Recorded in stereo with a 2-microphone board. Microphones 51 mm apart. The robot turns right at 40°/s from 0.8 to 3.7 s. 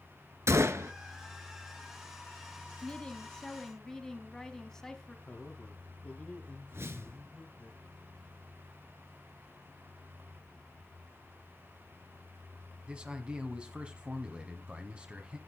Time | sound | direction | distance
0.5 | a gunshot | 65° right (ahead or behind) | 1.0 m
2.8 | a woman speaking | 20° left (ahead or behind) | 1.2 m
5.3 | a man speaking | 25° left (ahead or behind) | 4 m
6.7 | a whoosh | 55° right (ahead or behind) | 0.8 m
12.9 | a man speaking | 20° right (ahead or behind) | 1.3 m